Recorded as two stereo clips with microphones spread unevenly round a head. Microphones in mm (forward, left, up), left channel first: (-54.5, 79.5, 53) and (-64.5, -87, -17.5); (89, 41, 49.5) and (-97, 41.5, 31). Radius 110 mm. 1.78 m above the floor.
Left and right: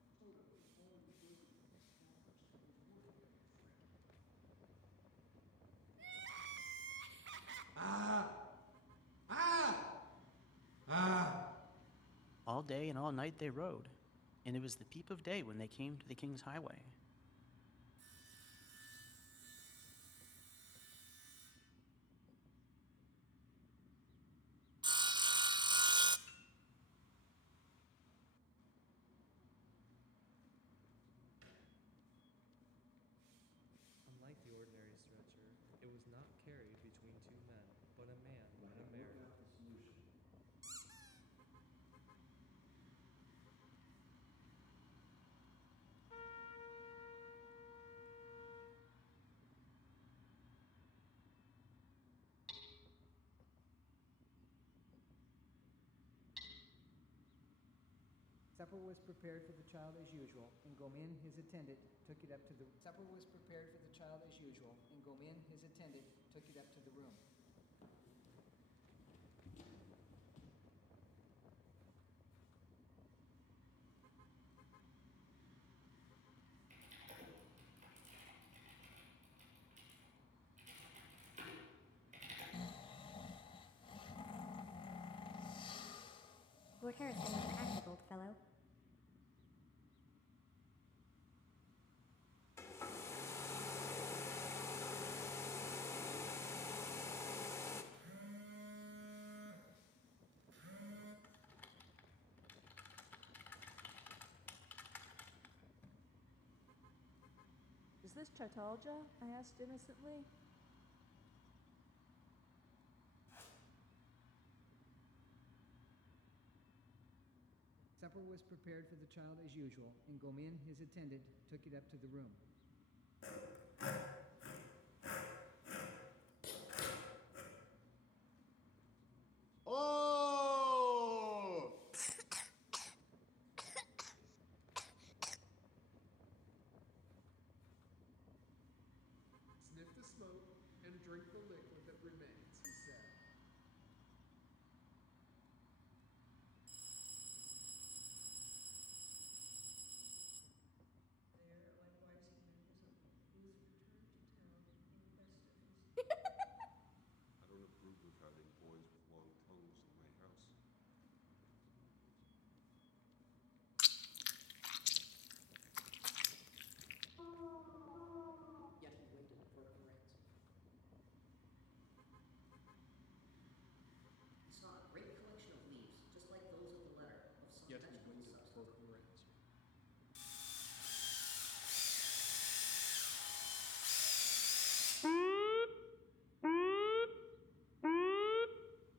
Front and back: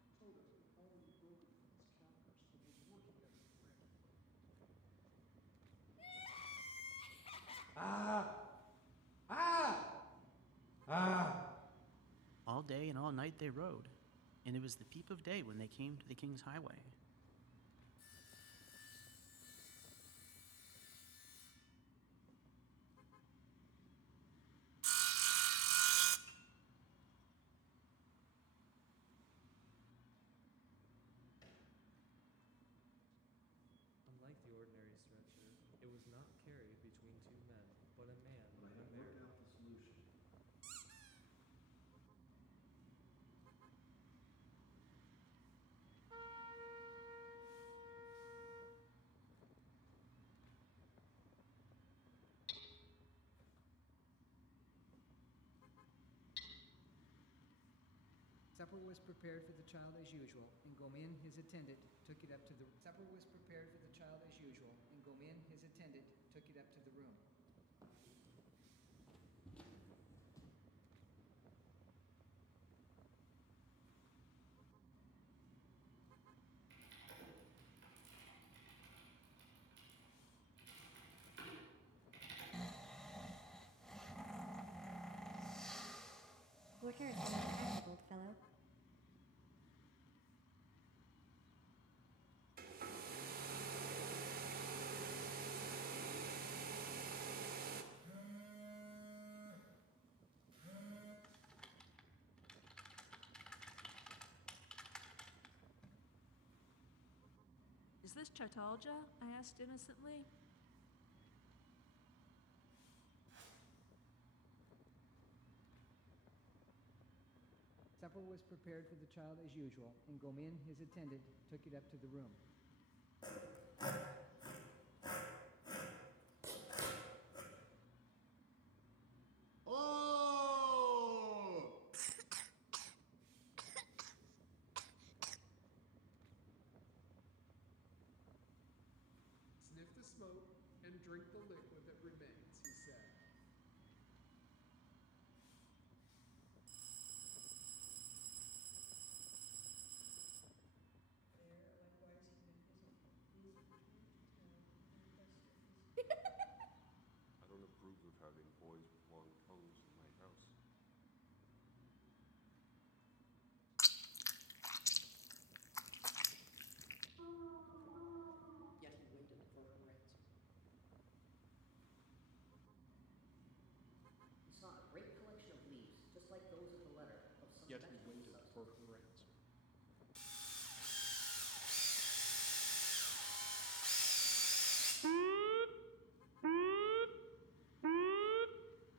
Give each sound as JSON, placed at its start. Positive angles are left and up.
{"t": 0.1, "sound": "a woman speaking", "azimuth_deg": 55, "distance_m": 4.0}
{"t": 6.0, "sound": "crying", "azimuth_deg": -65, "distance_m": 1.0}
{"t": 7.8, "sound": "a scream", "azimuth_deg": -80, "distance_m": 2.5}
{"t": 12.5, "sound": "a man speaking", "azimuth_deg": 170, "distance_m": 0.5}
{"t": 18.0, "sound": "sawing", "azimuth_deg": -50, "distance_m": 2.5}
{"t": 24.8, "sound": "sawing", "azimuth_deg": -160, "distance_m": 0.7}
{"t": 26.3, "sound": "a piano", "azimuth_deg": 75, "distance_m": 2.0}
{"t": 31.4, "sound": "a thud", "azimuth_deg": -70, "distance_m": 4.5}
{"t": 34.1, "sound": "a man speaking", "azimuth_deg": -130, "distance_m": 1.1}
{"t": 38.6, "sound": "a man speaking", "azimuth_deg": -35, "distance_m": 3.5}
{"t": 40.6, "sound": "a squeak", "azimuth_deg": -175, "distance_m": 1.6}
{"t": 46.1, "sound": "a trumpet", "azimuth_deg": 115, "distance_m": 2.5}
{"t": 52.5, "sound": "hammering", "azimuth_deg": 10, "distance_m": 3.0}
{"t": 58.5, "sound": "a man speaking", "azimuth_deg": 0, "distance_m": 1.2}
{"t": 62.8, "sound": "a man speaking", "azimuth_deg": 140, "distance_m": 2.5}
{"t": 67.5, "sound": "footsteps", "azimuth_deg": 110, "distance_m": 4.0}
{"t": 76.7, "sound": "typing on a keyboard", "azimuth_deg": -140, "distance_m": 8.0}
{"t": 82.5, "sound": "snoring", "azimuth_deg": 80, "distance_m": 1.2}
{"t": 86.8, "sound": "a woman speaking", "azimuth_deg": 135, "distance_m": 0.9}
{"t": 92.6, "sound": "a hair dryer", "azimuth_deg": 145, "distance_m": 2.5}
{"t": 97.9, "sound": "a phone buzzing", "azimuth_deg": -110, "distance_m": 4.5}
{"t": 101.2, "sound": "typing on a keyboard", "azimuth_deg": 75, "distance_m": 1.6}
{"t": 108.0, "sound": "a woman speaking", "azimuth_deg": -10, "distance_m": 0.6}
{"t": 113.3, "sound": "a whoosh", "azimuth_deg": 160, "distance_m": 6.0}
{"t": 118.0, "sound": "a man speaking", "azimuth_deg": -80, "distance_m": 0.6}
{"t": 123.2, "sound": "sawing", "azimuth_deg": 70, "distance_m": 4.5}
{"t": 126.4, "sound": "writing", "azimuth_deg": 105, "distance_m": 3.5}
{"t": 129.7, "sound": "a shout", "azimuth_deg": 165, "distance_m": 1.4}
{"t": 131.9, "sound": "a cough", "azimuth_deg": 165, "distance_m": 0.5}
{"t": 139.6, "sound": "a woman speaking", "azimuth_deg": -45, "distance_m": 2.5}
{"t": 142.6, "sound": "a bell", "azimuth_deg": 155, "distance_m": 3.0}
{"t": 146.7, "sound": "a bell", "azimuth_deg": -160, "distance_m": 1.5}
{"t": 151.3, "sound": "a woman speaking", "azimuth_deg": -55, "distance_m": 4.5}
{"t": 156.0, "sound": "a giggle", "azimuth_deg": 145, "distance_m": 0.8}
{"t": 157.4, "sound": "a man speaking", "azimuth_deg": 80, "distance_m": 1.7}
{"t": 163.8, "sound": "chewing", "azimuth_deg": 75, "distance_m": 0.7}
{"t": 167.2, "sound": "an alarm", "azimuth_deg": 165, "distance_m": 4.0}
{"t": 168.8, "sound": "a man speaking", "azimuth_deg": 45, "distance_m": 4.0}
{"t": 174.5, "sound": "a man speaking", "azimuth_deg": -95, "distance_m": 4.0}
{"t": 177.7, "sound": "a man speaking", "azimuth_deg": 85, "distance_m": 2.5}
{"t": 180.2, "sound": "a drill", "azimuth_deg": 85, "distance_m": 5.5}
{"t": 185.0, "sound": "an alarm", "azimuth_deg": 170, "distance_m": 0.9}